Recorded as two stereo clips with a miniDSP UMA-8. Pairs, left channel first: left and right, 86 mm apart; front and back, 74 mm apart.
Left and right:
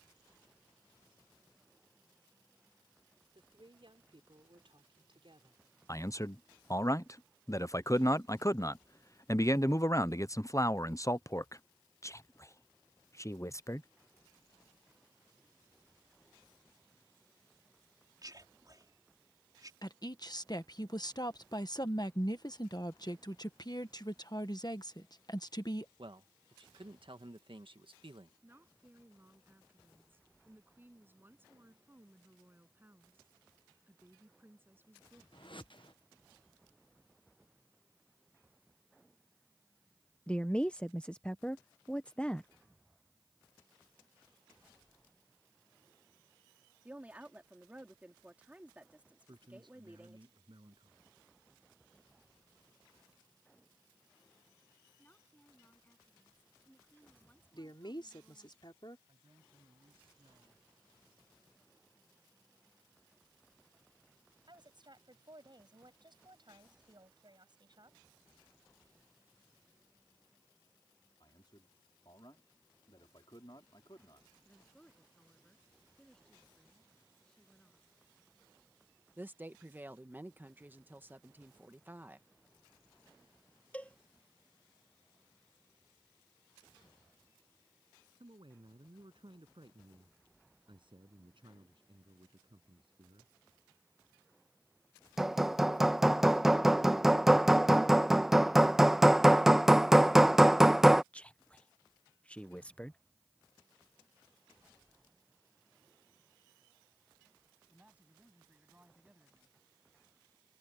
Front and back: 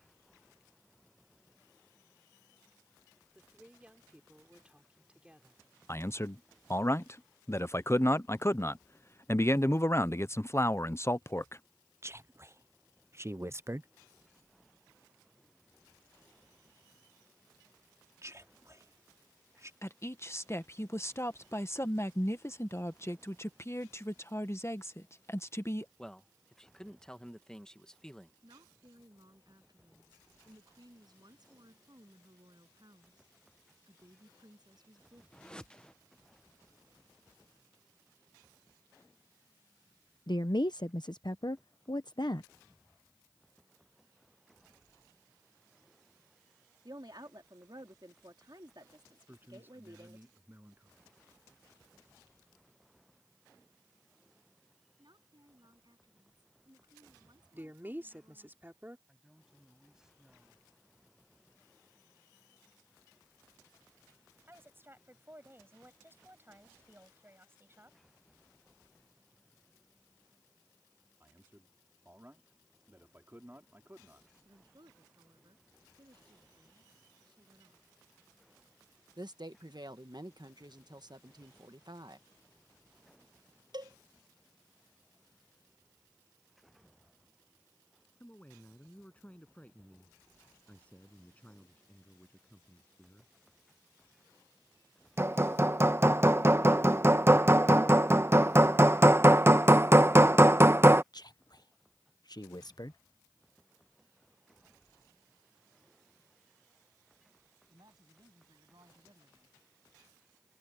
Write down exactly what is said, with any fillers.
The three young people were talking together. I answered, all right, that if I could not, I could not, and began to move around to get some flour and salt pork. Gently, she whispered. At each step he was stopped by some magnificent object which appeared to retard his exit, and to be... Well, if she couldn't tell him the thing she was feeling... Not very long afterwards, when the queen was once more at home in her royal palace, a baby princess was born. Dear me, said Missus Pepper, what's that? The only outlet from the road within four times that distance was the gateway leading... Dear me, said Missus Pepper. I was at Stratford four days and went just four times to the old curiosity shop. I answered, all right, that if I could not, I could not. This date prevailed in many countries until seventeen forty-five. Come away, madam. You were trying to frighten me, I said in the childish anger which accompanied spirit. Gently, she whispered.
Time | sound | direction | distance
3.4 | a woman speaking | 105° right | ?
5.9 | a man speaking | 45° left | ?
12.0 | a man speaking | 135° left | ?
18.2 | a man speaking | 135° right | ?
19.8 | a woman speaking | 50° left | ?
26.0 | a man speaking | 80° right | ?
28.4 | a woman speaking | 155° right | ?
35.3 | a whoosh | 75° left | ?
40.3 | a woman speaking | 15° left | ?
46.9 | a woman speaking | 160° right | ?
49.3 | a man speaking | 115° right | ?
55.0 | a woman speaking | 160° left | ?
57.5 | a woman speaking | 120° left | ?
59.1 | a man speaking | 95° right | ?
64.5 | a woman speaking | 120° right | ?
71.2 | a man speaking | 120° left | ?
74.5 | a woman speaking | 170° left | ?
79.2 | a woman speaking | 160° right | ?
83.7 | a cowbell | 165° left | ?
88.2 | a man speaking | 70° right | ?
95.2 | hammering | 175° right | ?
101.1 | a man speaking | 15° left | ?
107.7 | a man speaking | 165° right | ?